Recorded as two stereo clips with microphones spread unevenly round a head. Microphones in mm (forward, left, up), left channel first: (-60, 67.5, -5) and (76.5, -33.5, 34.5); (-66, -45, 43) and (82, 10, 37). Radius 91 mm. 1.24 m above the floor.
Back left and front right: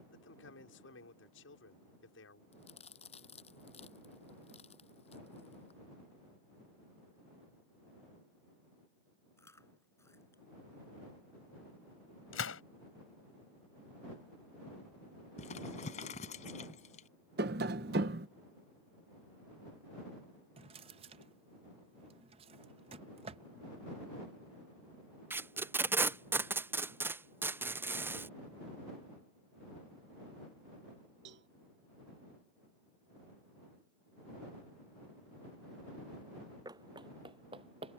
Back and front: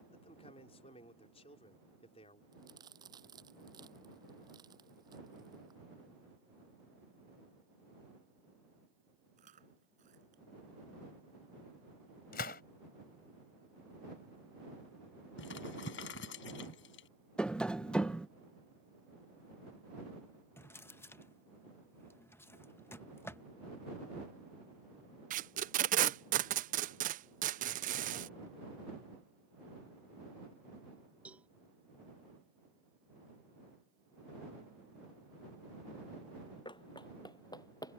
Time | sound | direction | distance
0.1 | a man speaking | 145° left | ?
2.5 | a crack | 85° left | ?
9.4 | chewing | 65° left | ?
12.3 | a gunshot | 165° left | ?
15.4 | crumpling | 160° right | ?
17.4 | tapping | 75° right | ?
20.6 | a drawer | 85° right | ?
25.3 | tape being pulled | 45° left | ?
31.2 | a cowbell | 60° right | ?
36.6 | running footsteps | 100° right | ?